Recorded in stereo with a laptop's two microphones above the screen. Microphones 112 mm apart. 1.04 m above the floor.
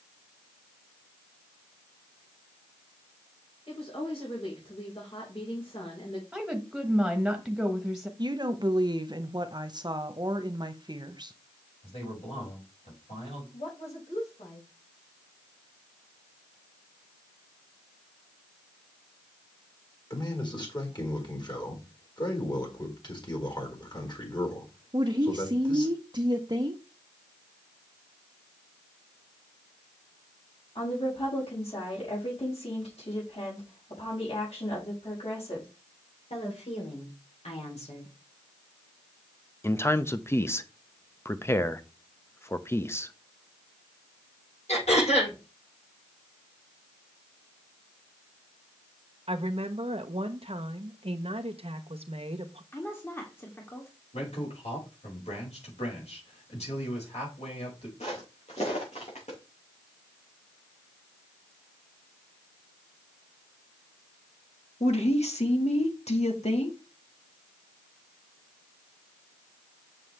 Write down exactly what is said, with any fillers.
It was always a relief to leave the hot, beating sun and the I have a good mind not to go with her. Sa- You don't believe in what I saw or in my fears. As they were blown, the final What was a goose like? The man is a striking-looking fellow, very well equipped to steal the heart of a country girl. Would he So that see this- me, do you think? On the Republican side, everything seemed to depend upon the action of the progressive. Fellow feeling, I answered. In times of peace, prepare for peace. I remember at one time a night attack was made upon. I must not, said Freckles. Redcoat hopped from branch to branch until he was halfway up the... Would he see me, do you think?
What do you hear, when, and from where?
3.7 s a woman speaking: 60° left (ahead or behind), 4 m
6.3 s a woman speaking: 5° right (ahead or behind), 1.0 m
8.2 s a woman speaking: 40° right (ahead or behind), 0.8 m
11.8 s a man speaking: 65° left (ahead or behind), 6 m
13.5 s a woman speaking: 80° left, 5.5 m
20.1 s a man speaking: 40° left (ahead or behind), 4.5 m
24.9 s a woman speaking: 40° right (ahead or behind), 1.1 m
30.8 s a woman speaking: 70° left (ahead or behind), 6 m
36.3 s a woman speaking: 80° left, 3.5 m
39.6 s a man speaking: 25° left (ahead or behind), 0.7 m
44.7 s throat clearing: 80° left, 7.5 m
49.3 s a woman speaking: 60° right (ahead or behind), 1.1 m
52.7 s a woman speaking: 20° left (ahead or behind), 2 m
54.1 s a man speaking: 75° left (ahead or behind), 5.5 m
58.0 s footsteps: 75° left (ahead or behind), 5 m; by 59.4 s 80° left, 5 m
64.8 s a woman speaking: 75° left (ahead or behind), 1.8 m